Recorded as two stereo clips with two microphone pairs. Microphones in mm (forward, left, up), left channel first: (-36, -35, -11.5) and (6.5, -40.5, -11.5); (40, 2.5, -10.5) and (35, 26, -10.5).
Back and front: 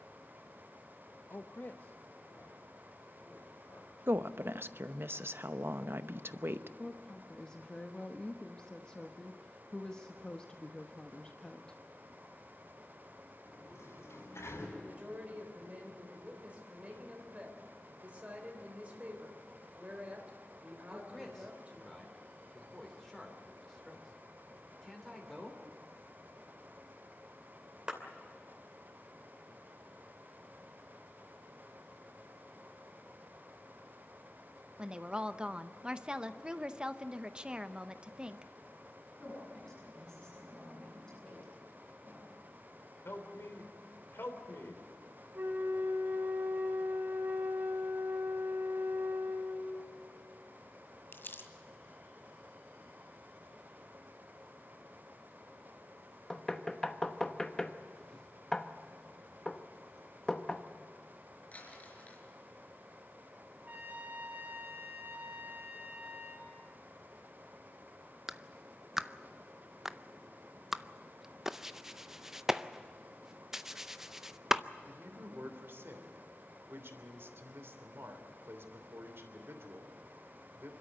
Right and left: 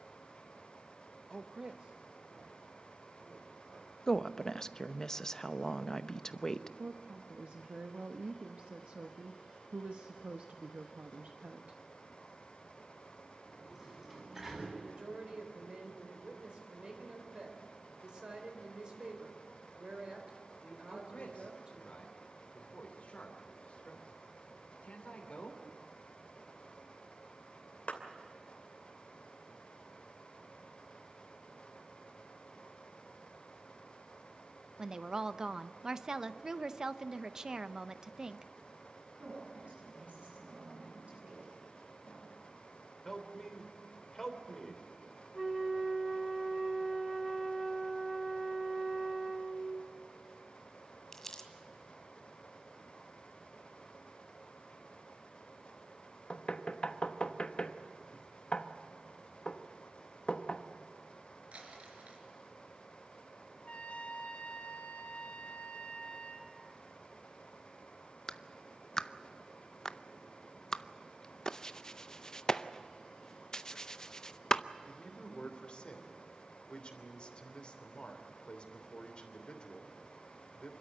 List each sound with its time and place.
1.3 s a man speaking: 170° left, 0.6 m; by 3.9 s 125° left, 4.5 m
4.1 s a woman speaking: 15° right, 0.7 m
6.8 s a woman speaking: 110° left, 0.9 m
13.4 s a sliding door: 170° left, 9 m
14.8 s a woman speaking: 55° left, 4 m
20.9 s a man speaking: 105° right, 3 m
27.9 s a clap: 75° right, 2.5 m
34.8 s a woman speaking: 50° left, 0.6 m
39.2 s a woman speaking: 95° left, 8 m
43.0 s a man speaking: 160° right, 3.5 m
45.3 s a flute: 10° left, 1.4 m
51.1 s crumpling: 155° right, 1.7 m
56.3 s knocking: 110° right, 1.0 m
61.5 s crumpling: 115° left, 3.5 m
63.6 s a trumpet: 60° right, 3.5 m
68.3 s a clap: 80° right, 0.6 m
74.8 s a man speaking: 35° right, 3 m